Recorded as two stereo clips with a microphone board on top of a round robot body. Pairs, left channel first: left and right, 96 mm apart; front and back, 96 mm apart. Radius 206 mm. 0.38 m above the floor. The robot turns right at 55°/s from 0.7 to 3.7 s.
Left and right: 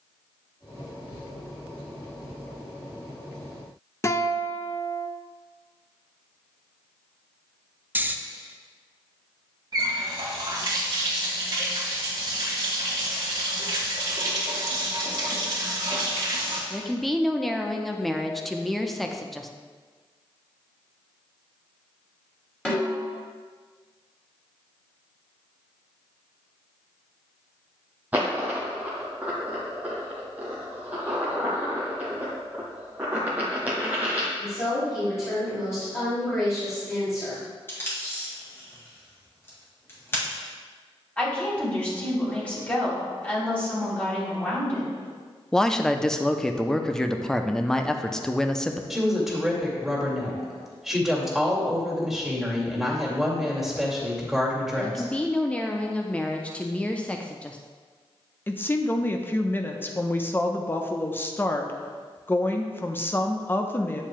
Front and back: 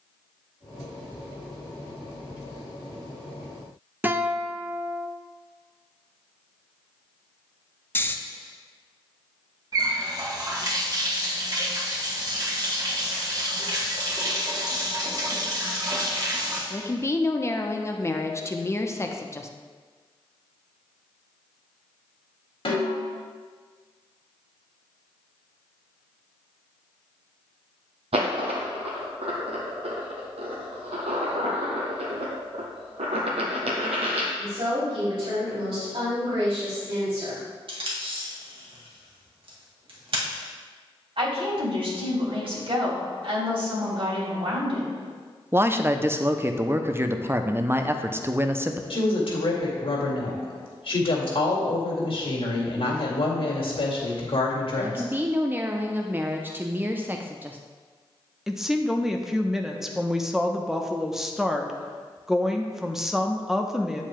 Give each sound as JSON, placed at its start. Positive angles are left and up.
{"t": 4.0, "sound": "a guitar", "azimuth_deg": 125, "distance_m": 0.8}
{"t": 8.0, "sound": "snoring", "azimuth_deg": -40, "distance_m": 0.8}
{"t": 9.7, "sound": "a running tap", "azimuth_deg": -135, "distance_m": 2.0}
{"t": 16.7, "sound": "a woman speaking", "azimuth_deg": 5, "distance_m": 1.0}
{"t": 22.6, "sound": "a snare drum", "azimuth_deg": 10, "distance_m": 2.5}
{"t": 28.1, "sound": "a dropped coin", "azimuth_deg": -165, "distance_m": 1.0}
{"t": 34.4, "sound": "a woman speaking", "azimuth_deg": 150, "distance_m": 3.0}
{"t": 37.7, "sound": "tape being pulled", "azimuth_deg": 155, "distance_m": 2.0}
{"t": 41.2, "sound": "a woman speaking", "azimuth_deg": 165, "distance_m": 3.0}
{"t": 45.5, "sound": "a man speaking", "azimuth_deg": 165, "distance_m": 0.8}
{"t": 48.9, "sound": "a woman speaking", "azimuth_deg": -5, "distance_m": 2.0}
{"t": 54.8, "sound": "a woman speaking", "azimuth_deg": 150, "distance_m": 0.8}
{"t": 58.5, "sound": "a woman speaking", "azimuth_deg": 100, "distance_m": 1.0}